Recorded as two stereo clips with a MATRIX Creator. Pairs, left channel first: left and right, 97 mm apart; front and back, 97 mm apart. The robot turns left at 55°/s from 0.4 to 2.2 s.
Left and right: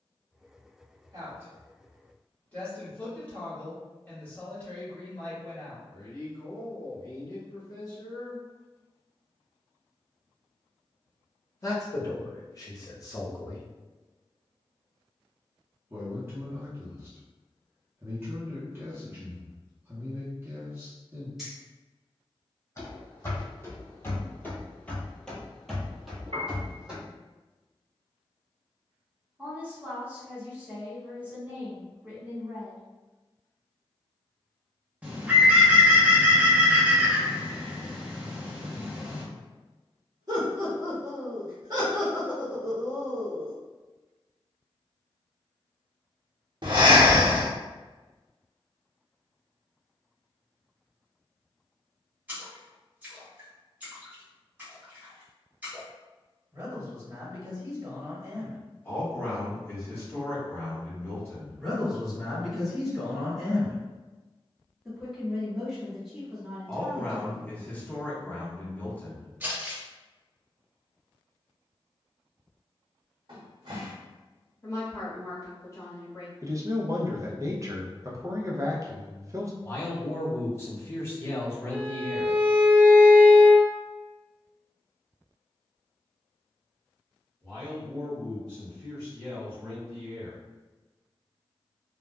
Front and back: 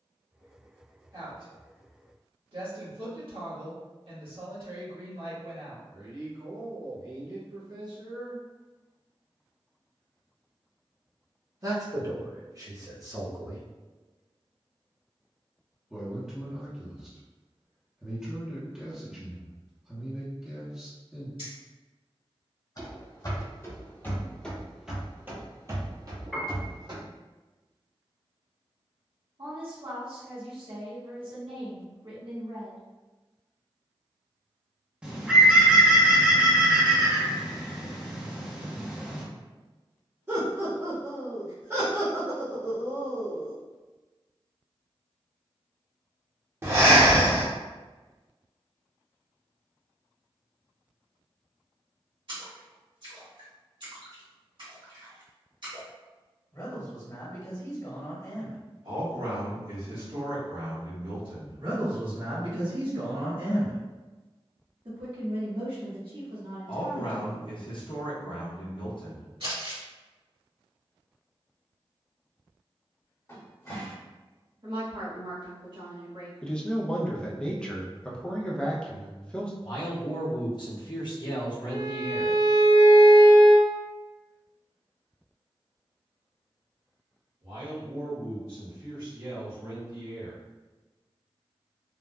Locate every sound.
1.1 s a woman speaking: 140° right, 1.6 m; by 5.8 s 160° left, 1.6 m
5.9 s a man speaking: 135° left, 1.0 m
11.6 s a man speaking: 135° left, 0.9 m
15.9 s a man speaking: 105° right, 0.8 m
21.4 s keys jangling: 175° right, 1.5 m
22.8 s running footsteps: 35° left, 1.5 m; by 27.0 s 170° right, 1.5 m
26.3 s a piano: 90° right, 0.7 m
29.4 s a woman speaking: 160° right, 1.0 m
35.0 s a bird: 130° right, 0.7 m
40.3 s laughter: 125° right, 0.9 m
46.6 s breathing: 120° right, 0.7 m
52.3 s a splash: 160° right, 1.4 m
56.5 s a man speaking: 40° right, 1.4 m
58.9 s a man speaking: 150° left, 1.6 m
61.6 s a man speaking: straight behind, 1.4 m
64.8 s a woman speaking: straight behind, 1.3 m
66.7 s a man speaking: 20° left, 0.9 m
69.4 s crumpling: 160° right, 1.8 m
73.3 s a cupboard door: 60° right, 0.9 m
74.6 s a woman speaking: 145° left, 1.3 m
76.4 s a man speaking: 75° right, 0.6 m
79.6 s a man speaking: 30° left, 1.0 m
81.7 s a violin: 175° left, 1.7 m
87.4 s a man speaking: 160° left, 1.5 m